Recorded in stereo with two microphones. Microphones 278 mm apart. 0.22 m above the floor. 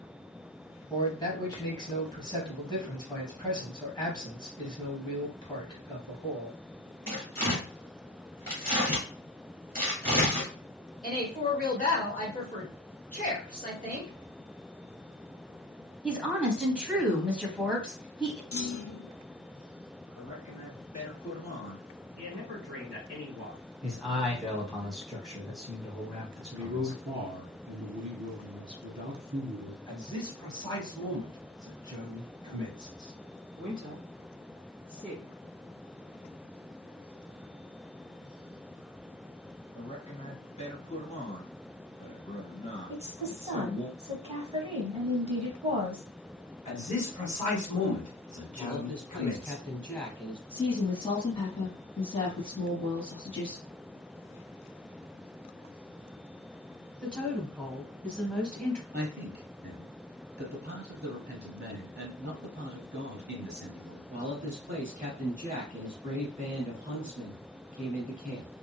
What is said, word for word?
For that which makes no perceptible difference by its presence or absence is no real part of the whole. In a for-real battle, I prefer chairs, I think. He's honest and true, Mister Forbes. He... I reckon I better put him on. He had never dreamed that anyone... His eye fell upon a structure that seemed to hold out this We rode far in the woody wilderness without food. At this precise moment, the journey commences. Winter. Stay. I reckon I better put him on. No. It's the sun, said Catherine, and indeed it was. At this precise moment, the journey commences. Captain Jack is seasoned with salt and pepper and served with small boiled sausages. The totem pole is the most interesting. I think that the part of the repentant man, and not the part of God in descending. While at this place, Captain Jack and his brave band of huntsmen came into camp.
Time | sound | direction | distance
0.9 | a man speaking | 15° left (ahead or behind) | 1.4 m
7.1 | tearing paper | 20° right (ahead or behind) | 1.6 m
11.0 | a woman speaking | 25° left (ahead or behind) | 2.0 m
16.0 | a woman speaking | 5° right (ahead or behind) | 1.0 m
18.5 | a clunk | 50° left (ahead or behind) | 0.6 m
20.1 | a man speaking | 25° left (ahead or behind) | 1.7 m
22.2 | a man speaking | 40° left (ahead or behind) | 1.8 m
23.8 | a man speaking | centre (ahead or behind) | 1.1 m
26.5 | a man speaking | 35° right (ahead or behind) | 1.2 m
29.9 | a man speaking | 15° left (ahead or behind) | 1.1 m
33.6 | a woman speaking | 20° right (ahead or behind) | 1.8 m
39.8 | a man speaking | 25° left (ahead or behind) | 1.3 m
42.9 | a woman speaking | 20° right (ahead or behind) | 1.1 m
46.6 | a man speaking | 25° left (ahead or behind) | 1.6 m
48.5 | a man speaking | 5° left (ahead or behind) | 1.0 m
50.5 | a woman speaking | 15° left (ahead or behind) | 1.9 m
57.0 | a woman speaking | 5° left (ahead or behind) | 1.0 m
58.9 | a man speaking | 35° right (ahead or behind) | 1.2 m
64.1 | a man speaking | 25° right (ahead or behind) | 1.1 m